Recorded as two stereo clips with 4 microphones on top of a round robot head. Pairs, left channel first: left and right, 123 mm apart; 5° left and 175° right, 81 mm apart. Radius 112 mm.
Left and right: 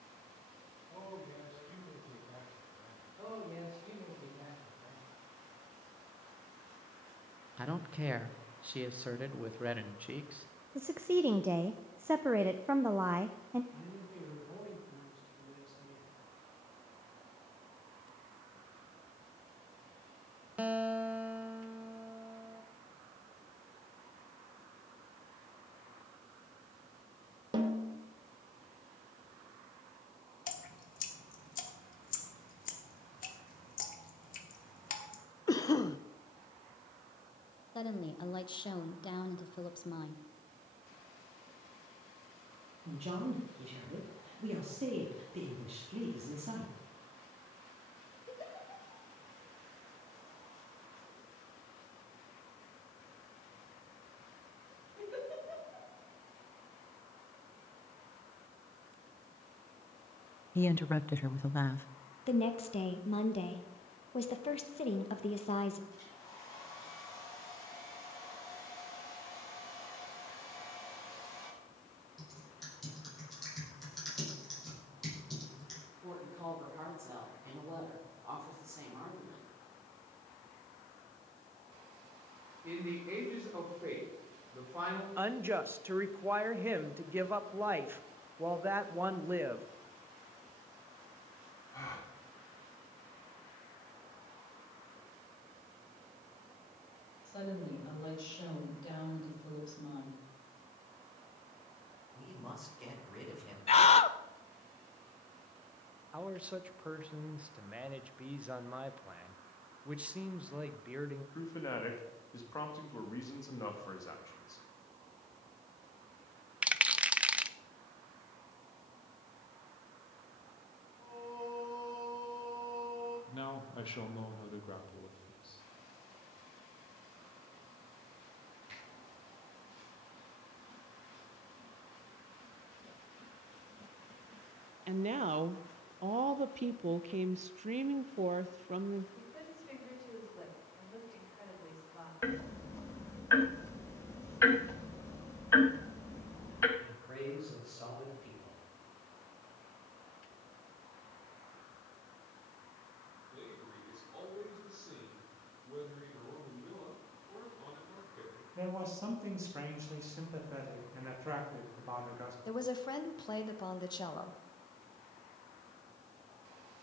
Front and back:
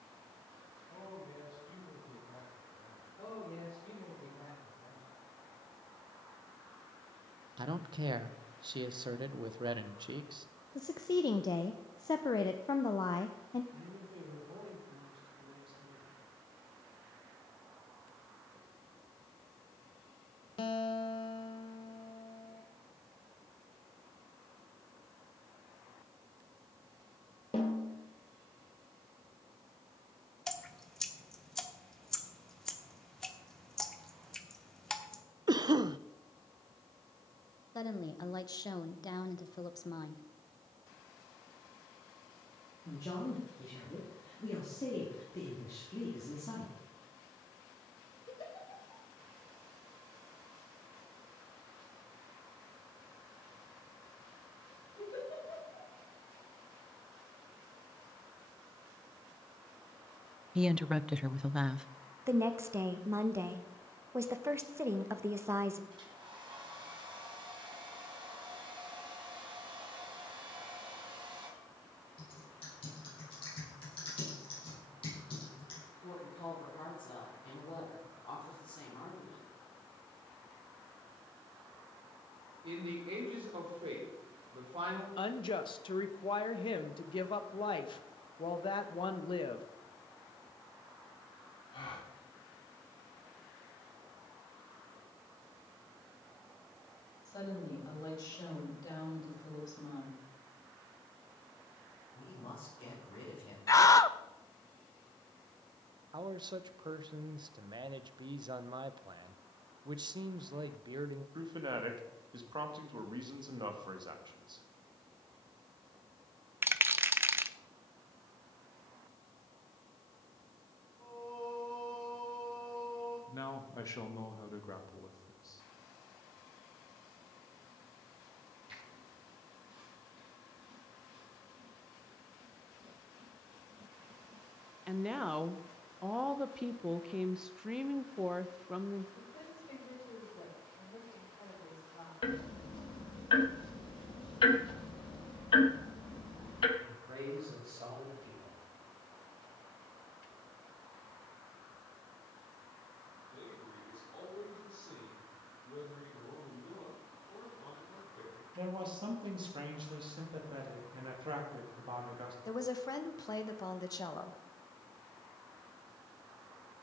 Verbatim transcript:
Oh yes, you will be happy. Oh yes, you will be happy. I don't care, she asserted with reddened cheeks. The succeeding day separated from the lie and you will be reporting to us two days later. Suddenly, a light shone down into Philip's mind. John, he shouted, we are saved. The English fleet is in sight. He interrupted her with a laugh. The next day, Monday, was the first sitting of the assize. Court and Culver Hartzell, in a letter, offers the same argument. In the ages of faith, the final unjust to require him to give up life while that one lived. Suddenly, a light shone down into Philip's mind. We must get rid of him. How are such persons to manage bees on my plan, which seems like bearding? True fanatic, his promptings were reasons enough for his actions. Now I shall know how to grapple with this. And now all the people came streaming forth from the... He put his finger to his lip and looked incredibly surprised. In praise of Saul the people. Slavery is always the same, whether in Roma Nua or Atomic Arcade. There was something strangely sympathetic and attractive about Augustus. There was a friend who played upon the cello.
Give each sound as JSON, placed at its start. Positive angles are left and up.
{"t": 0.9, "sound": "a man speaking", "azimuth_deg": 20, "distance_m": 7.0}
{"t": 3.2, "sound": "a man speaking", "azimuth_deg": -25, "distance_m": 3.5}
{"t": 7.6, "sound": "a man speaking", "azimuth_deg": -170, "distance_m": 0.7}
{"t": 10.8, "sound": "a woman speaking", "azimuth_deg": -20, "distance_m": 0.6}
{"t": 13.7, "sound": "a man speaking", "azimuth_deg": 175, "distance_m": 4.0}
{"t": 20.6, "sound": "a guitar", "azimuth_deg": -10, "distance_m": 0.6}
{"t": 27.5, "sound": "a snare drum", "azimuth_deg": -40, "distance_m": 1.3}
{"t": 30.5, "sound": "dripping", "azimuth_deg": 85, "distance_m": 1.1}
{"t": 35.5, "sound": "a cough", "azimuth_deg": 150, "distance_m": 0.5}
{"t": 37.8, "sound": "a woman speaking", "azimuth_deg": 40, "distance_m": 1.0}
{"t": 42.9, "sound": "a man speaking", "azimuth_deg": -55, "distance_m": 2.0}
{"t": 48.3, "sound": "a giggle", "azimuth_deg": 30, "distance_m": 3.0}
{"t": 55.0, "sound": "a giggle", "azimuth_deg": 0, "distance_m": 5.0}
{"t": 60.5, "sound": "a woman speaking", "azimuth_deg": 120, "distance_m": 0.5}
{"t": 62.3, "sound": "a woman speaking", "azimuth_deg": 125, "distance_m": 1.2}
{"t": 65.9, "sound": "a hair dryer", "azimuth_deg": 160, "distance_m": 2.5}
{"t": 72.2, "sound": "typing on a keyboard", "azimuth_deg": 0, "distance_m": 6.5}
{"t": 76.0, "sound": "a woman speaking", "azimuth_deg": -20, "distance_m": 4.0}
{"t": 82.6, "sound": "a man speaking", "azimuth_deg": -165, "distance_m": 3.5}
{"t": 85.2, "sound": "a woman speaking", "azimuth_deg": -20, "distance_m": 1.0}
{"t": 91.7, "sound": "a gasp", "azimuth_deg": 25, "distance_m": 2.5}
{"t": 97.2, "sound": "a woman speaking", "azimuth_deg": 35, "distance_m": 5.5}
{"t": 102.2, "sound": "a man speaking", "azimuth_deg": 0, "distance_m": 5.5}
{"t": 103.7, "sound": "a scream", "azimuth_deg": 55, "distance_m": 0.8}
{"t": 106.1, "sound": "a man speaking", "azimuth_deg": -170, "distance_m": 0.7}
{"t": 111.3, "sound": "a man speaking", "azimuth_deg": 155, "distance_m": 1.7}
{"t": 116.6, "sound": "a rattle", "azimuth_deg": -160, "distance_m": 0.5}
{"t": 121.0, "sound": "singing", "azimuth_deg": -35, "distance_m": 3.5}
{"t": 123.3, "sound": "a man speaking", "azimuth_deg": 45, "distance_m": 1.9}
{"t": 128.7, "sound": "a squeak", "azimuth_deg": -140, "distance_m": 2.5}
{"t": 134.9, "sound": "a woman speaking", "azimuth_deg": -95, "distance_m": 0.7}
{"t": 139.2, "sound": "a woman speaking", "azimuth_deg": 0, "distance_m": 6.0}
{"t": 142.2, "sound": "ticking", "azimuth_deg": 20, "distance_m": 1.3}
{"t": 146.8, "sound": "a man speaking", "azimuth_deg": 180, "distance_m": 6.0}
{"t": 153.3, "sound": "a man speaking", "azimuth_deg": -10, "distance_m": 4.5}
{"t": 158.6, "sound": "a man speaking", "azimuth_deg": -160, "distance_m": 2.5}
{"t": 162.4, "sound": "a woman speaking", "azimuth_deg": 40, "distance_m": 1.5}